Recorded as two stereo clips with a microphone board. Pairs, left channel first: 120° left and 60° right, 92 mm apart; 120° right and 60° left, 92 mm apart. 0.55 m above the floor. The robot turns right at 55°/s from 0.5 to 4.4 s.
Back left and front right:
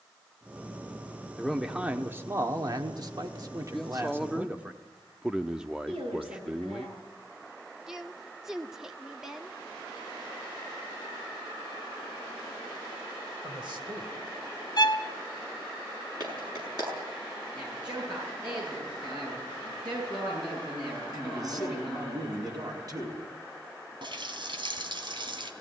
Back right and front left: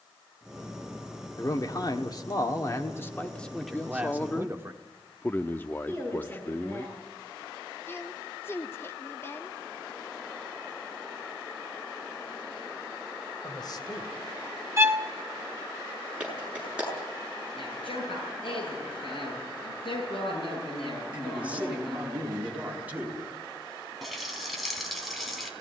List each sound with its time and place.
1.4 s a man speaking: 160° right, 1.6 m; by 4.7 s 10° left, 1.6 m
3.7 s a man speaking: 165° right, 0.7 m; by 6.9 s 130° right, 0.7 m
5.9 s a woman speaking: 50° right, 8 m
7.9 s a woman speaking: 140° right, 1.3 m
13.4 s a man speaking: 85° right, 3 m
14.8 s a violin: 105° left, 1.7 m
16.2 s a clap: 20° right, 7.5 m
17.6 s a man speaking: 95° right, 9 m
21.1 s a man speaking: 15° right, 5 m
24.0 s a running tap: 30° right, 2.5 m